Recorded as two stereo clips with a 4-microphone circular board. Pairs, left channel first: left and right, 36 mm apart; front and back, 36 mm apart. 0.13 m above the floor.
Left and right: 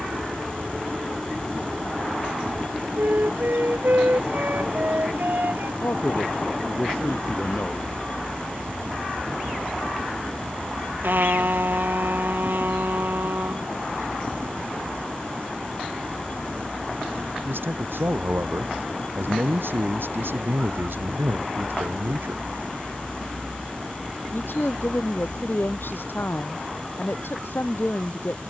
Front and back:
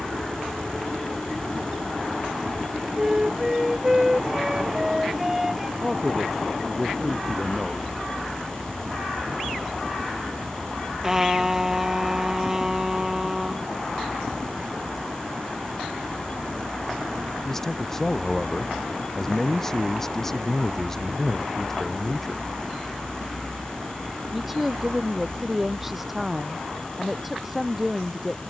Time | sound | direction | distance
3.0 | a flute | 105° right | ?
5.8 | a man speaking | 85° left | ?
11.0 | a trumpet | 105° right | ?
17.4 | a man speaking | 80° right | ?
24.3 | a woman speaking | 95° left | ?